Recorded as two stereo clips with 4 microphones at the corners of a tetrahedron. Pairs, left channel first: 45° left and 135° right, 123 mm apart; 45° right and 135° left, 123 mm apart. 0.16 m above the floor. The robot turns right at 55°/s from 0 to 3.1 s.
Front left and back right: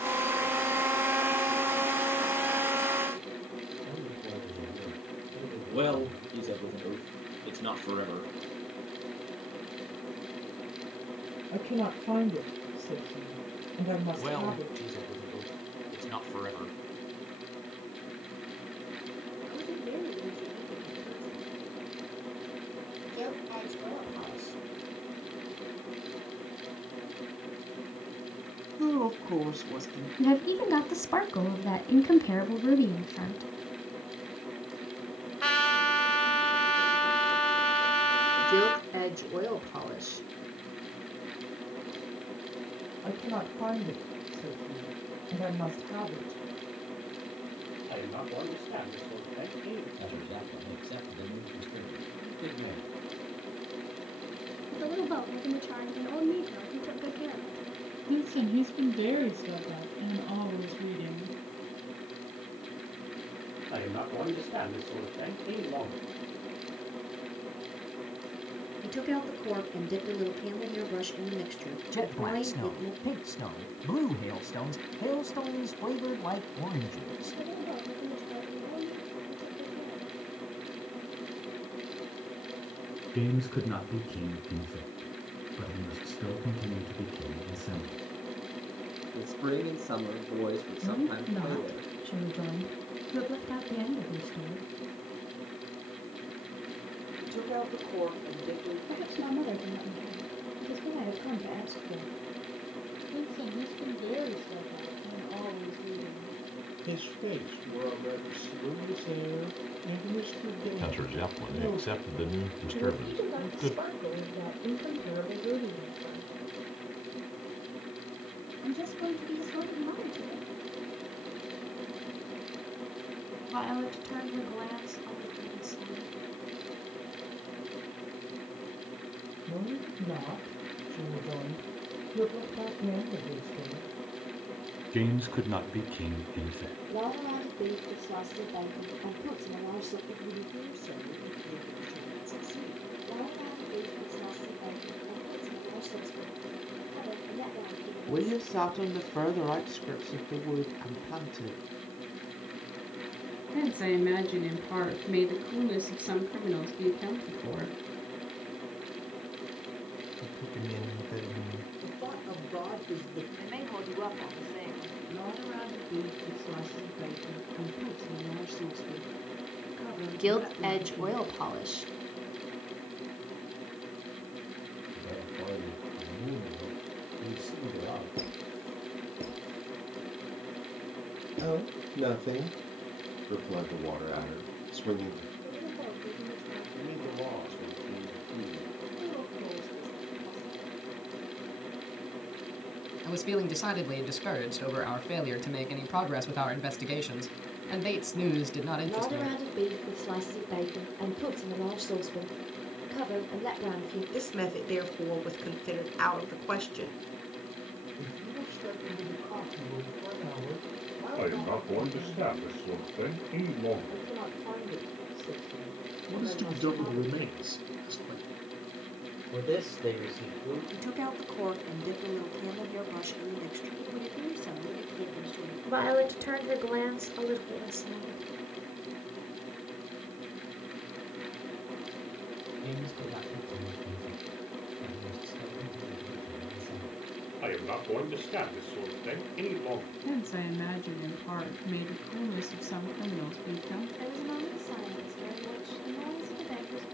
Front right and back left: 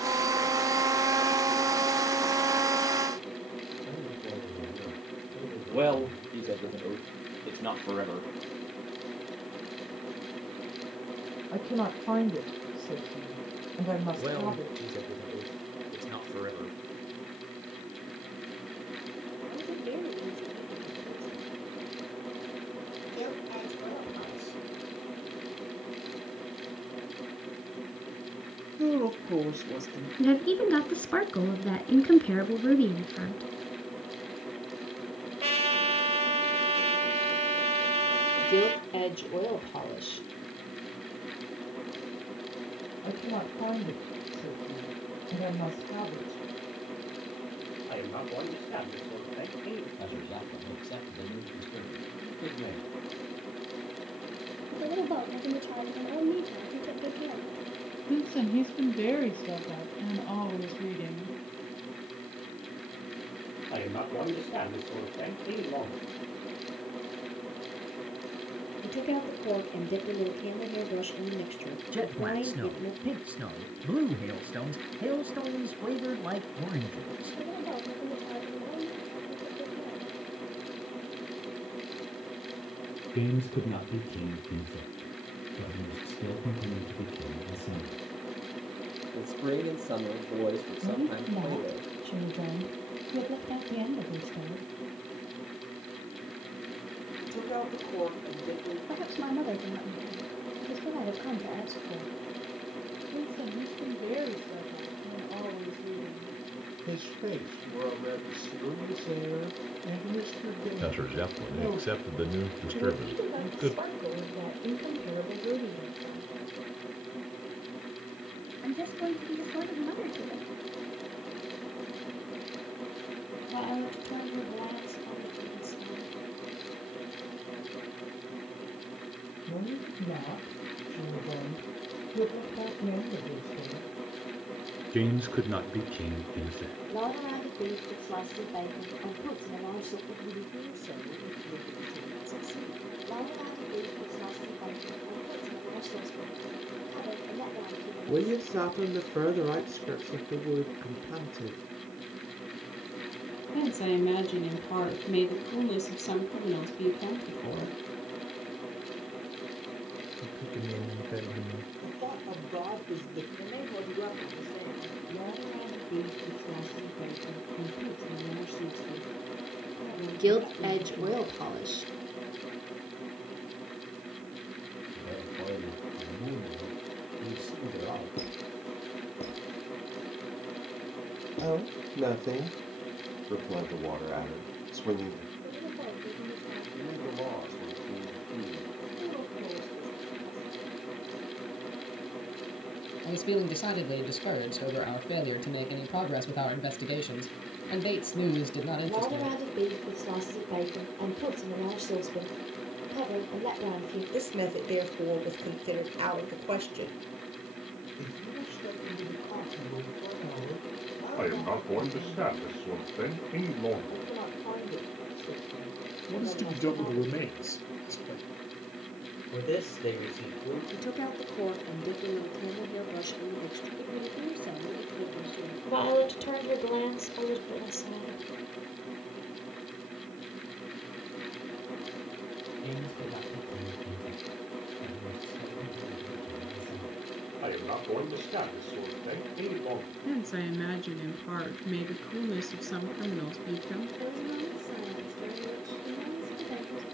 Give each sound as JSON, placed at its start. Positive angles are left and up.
{"t": 3.9, "sound": "a man speaking", "azimuth_deg": -125, "distance_m": 4.5}
{"t": 5.7, "sound": "a man speaking", "azimuth_deg": -155, "distance_m": 3.0}
{"t": 11.5, "sound": "a woman speaking", "azimuth_deg": -135, "distance_m": 4.0}
{"t": 14.2, "sound": "a man speaking", "azimuth_deg": 130, "distance_m": 1.3}
{"t": 19.5, "sound": "a woman speaking", "azimuth_deg": 155, "distance_m": 3.0}
{"t": 23.1, "sound": "a woman speaking", "azimuth_deg": -70, "distance_m": 6.5}
{"t": 28.8, "sound": "a woman speaking", "azimuth_deg": -175, "distance_m": 2.0}
{"t": 30.2, "sound": "a woman speaking", "azimuth_deg": 20, "distance_m": 1.3}
{"t": 35.4, "sound": "a trumpet", "azimuth_deg": 125, "distance_m": 2.0}
{"t": 38.4, "sound": "a woman speaking", "azimuth_deg": -70, "distance_m": 2.0}
{"t": 43.0, "sound": "a woman speaking", "azimuth_deg": -60, "distance_m": 5.0}
{"t": 47.9, "sound": "a man speaking", "azimuth_deg": -100, "distance_m": 5.0}
{"t": 50.0, "sound": "a man speaking", "azimuth_deg": -95, "distance_m": 3.0}
{"t": 54.7, "sound": "a woman speaking", "azimuth_deg": 155, "distance_m": 2.0}
{"t": 58.1, "sound": "a woman speaking", "azimuth_deg": -125, "distance_m": 2.5}
{"t": 63.7, "sound": "a man speaking", "azimuth_deg": -95, "distance_m": 4.0}
{"t": 68.8, "sound": "a woman speaking", "azimuth_deg": -45, "distance_m": 3.0}
{"t": 71.9, "sound": "a man speaking", "azimuth_deg": 75, "distance_m": 1.1}
{"t": 77.3, "sound": "a woman speaking", "azimuth_deg": -120, "distance_m": 3.5}
{"t": 83.1, "sound": "a man speaking", "azimuth_deg": -45, "distance_m": 2.0}
{"t": 89.1, "sound": "a man speaking", "azimuth_deg": 180, "distance_m": 1.9}
{"t": 90.8, "sound": "a woman speaking", "azimuth_deg": 125, "distance_m": 3.0}
{"t": 97.2, "sound": "a woman speaking", "azimuth_deg": -100, "distance_m": 6.5}
{"t": 98.9, "sound": "a woman speaking", "azimuth_deg": -160, "distance_m": 4.5}
{"t": 103.1, "sound": "a woman speaking", "azimuth_deg": 175, "distance_m": 5.0}
{"t": 106.9, "sound": "a man speaking", "azimuth_deg": -175, "distance_m": 3.5}
{"t": 110.8, "sound": "a man speaking", "azimuth_deg": 105, "distance_m": 1.1}
{"t": 112.7, "sound": "a woman speaking", "azimuth_deg": 180, "distance_m": 6.0}
{"t": 118.6, "sound": "a woman speaking", "azimuth_deg": -150, "distance_m": 2.5}
{"t": 123.5, "sound": "a woman speaking", "azimuth_deg": -50, "distance_m": 2.5}
{"t": 129.5, "sound": "a woman speaking", "azimuth_deg": -70, "distance_m": 4.0}
{"t": 134.9, "sound": "a man speaking", "azimuth_deg": 180, "distance_m": 1.0}
{"t": 136.9, "sound": "a woman speaking", "azimuth_deg": -120, "distance_m": 5.5}
{"t": 140.1, "sound": "a woman speaking", "azimuth_deg": -160, "distance_m": 3.5}
{"t": 143.1, "sound": "a woman speaking", "azimuth_deg": -165, "distance_m": 4.5}
{"t": 148.1, "sound": "a woman speaking", "azimuth_deg": 125, "distance_m": 1.1}
{"t": 153.5, "sound": "a woman speaking", "azimuth_deg": -55, "distance_m": 4.0}
{"t": 160.2, "sound": "a man speaking", "azimuth_deg": 120, "distance_m": 1.4}
{"t": 161.8, "sound": "a man speaking", "azimuth_deg": 145, "distance_m": 2.5}
{"t": 163.4, "sound": "a woman speaking", "azimuth_deg": -60, "distance_m": 1.3}
{"t": 165.1, "sound": "a woman speaking", "azimuth_deg": -45, "distance_m": 3.0}
{"t": 170.1, "sound": "a woman speaking", "azimuth_deg": 150, "distance_m": 1.8}
{"t": 174.9, "sound": "a man speaking", "azimuth_deg": 180, "distance_m": 4.5}
{"t": 178.2, "sound": "a squeak", "azimuth_deg": -65, "distance_m": 2.5}
{"t": 181.4, "sound": "a man speaking", "azimuth_deg": -165, "distance_m": 2.5}
{"t": 185.3, "sound": "a woman speaking", "azimuth_deg": 165, "distance_m": 4.5}
{"t": 186.8, "sound": "a man speaking", "azimuth_deg": -160, "distance_m": 4.0}
{"t": 189.0, "sound": "a woman speaking", "azimuth_deg": 165, "distance_m": 5.0}
{"t": 193.1, "sound": "a man speaking", "azimuth_deg": -45, "distance_m": 1.9}
{"t": 198.9, "sound": "a woman speaking", "azimuth_deg": 140, "distance_m": 3.0}
{"t": 204.1, "sound": "a woman speaking", "azimuth_deg": 130, "distance_m": 1.9}
{"t": 208.0, "sound": "a man speaking", "azimuth_deg": -75, "distance_m": 5.5}
{"t": 211.2, "sound": "a man speaking", "azimuth_deg": -135, "distance_m": 3.5}
{"t": 213.9, "sound": "a woman speaking", "azimuth_deg": -75, "distance_m": 4.5}
{"t": 216.1, "sound": "a man speaking", "azimuth_deg": -105, "distance_m": 1.9}
{"t": 219.3, "sound": "a man speaking", "azimuth_deg": -75, "distance_m": 5.5}
{"t": 220.7, "sound": "a woman speaking", "azimuth_deg": -80, "distance_m": 1.5}
{"t": 223.8, "sound": "a woman speaking", "azimuth_deg": 150, "distance_m": 1.5}
{"t": 225.7, "sound": "a woman speaking", "azimuth_deg": -65, "distance_m": 2.5}
{"t": 232.6, "sound": "a man speaking", "azimuth_deg": -95, "distance_m": 8.0}
{"t": 237.4, "sound": "a man speaking", "azimuth_deg": 145, "distance_m": 4.0}
{"t": 240.1, "sound": "a woman speaking", "azimuth_deg": 40, "distance_m": 1.6}
{"t": 244.0, "sound": "a woman speaking", "azimuth_deg": 140, "distance_m": 1.4}